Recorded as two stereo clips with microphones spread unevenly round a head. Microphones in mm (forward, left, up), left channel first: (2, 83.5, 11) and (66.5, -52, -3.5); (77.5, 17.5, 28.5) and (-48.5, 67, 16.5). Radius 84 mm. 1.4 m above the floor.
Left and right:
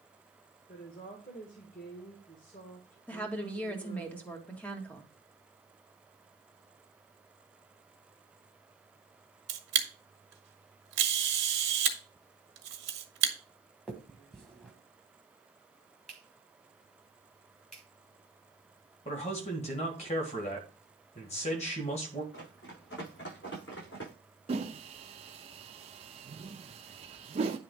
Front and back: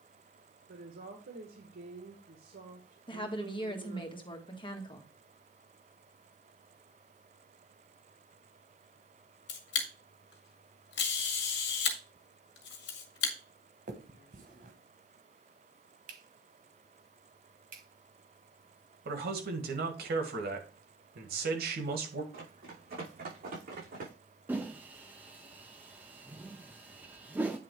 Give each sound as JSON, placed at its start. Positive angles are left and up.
{"t": 0.7, "sound": "a woman speaking", "azimuth_deg": 165, "distance_m": 1.8}
{"t": 3.1, "sound": "a woman speaking", "azimuth_deg": 35, "distance_m": 1.9}
{"t": 9.5, "sound": "a camera shutter", "azimuth_deg": -50, "distance_m": 1.5}
{"t": 13.9, "sound": "a finger snap", "azimuth_deg": -155, "distance_m": 1.2}
{"t": 19.1, "sound": "a man speaking", "azimuth_deg": 175, "distance_m": 1.9}
{"t": 22.3, "sound": "running footsteps", "azimuth_deg": 140, "distance_m": 5.5}
{"t": 24.5, "sound": "a whoosh", "azimuth_deg": -120, "distance_m": 0.7}